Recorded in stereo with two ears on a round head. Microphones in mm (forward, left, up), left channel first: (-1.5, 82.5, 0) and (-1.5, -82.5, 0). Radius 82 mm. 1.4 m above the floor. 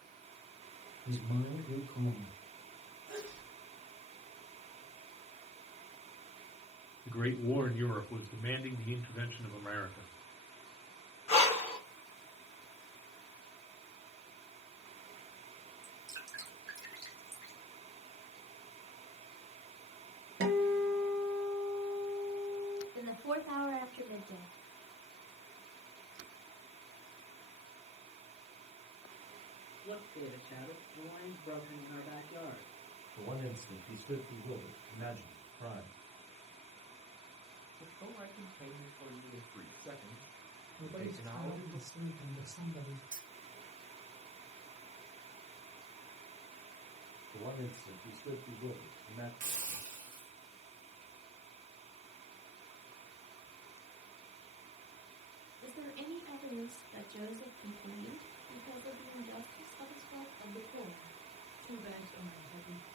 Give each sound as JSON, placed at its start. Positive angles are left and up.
{"t": 1.1, "sound": "a man speaking", "side_deg": -65, "distance_m": 1.1}
{"t": 3.1, "sound": "a sneeze", "side_deg": -65, "distance_m": 1.2}
{"t": 7.0, "sound": "a man speaking", "side_deg": 10, "distance_m": 0.6}
{"t": 11.3, "sound": "breathing", "side_deg": 35, "distance_m": 1.0}
{"t": 15.8, "sound": "dripping", "side_deg": -25, "distance_m": 1.5}
{"t": 20.4, "sound": "a guitar", "side_deg": -60, "distance_m": 0.6}
{"t": 22.9, "sound": "a woman speaking", "side_deg": -85, "distance_m": 0.8}
{"t": 29.8, "sound": "a man speaking", "side_deg": 35, "distance_m": 0.8}
{"t": 33.2, "sound": "a man speaking", "side_deg": -45, "distance_m": 1.3}
{"t": 37.8, "sound": "a man speaking", "side_deg": -10, "distance_m": 0.6}
{"t": 40.8, "sound": "a woman speaking", "side_deg": -20, "distance_m": 0.9}
{"t": 43.1, "sound": "keys jangling", "side_deg": -35, "distance_m": 1.4}
{"t": 47.3, "sound": "a man speaking", "side_deg": -40, "distance_m": 0.9}
{"t": 49.4, "sound": "a hiss", "side_deg": -40, "distance_m": 1.0}
{"t": 55.6, "sound": "a woman speaking", "side_deg": -50, "distance_m": 1.3}
{"t": 60.4, "sound": "a woman speaking", "side_deg": -50, "distance_m": 1.1}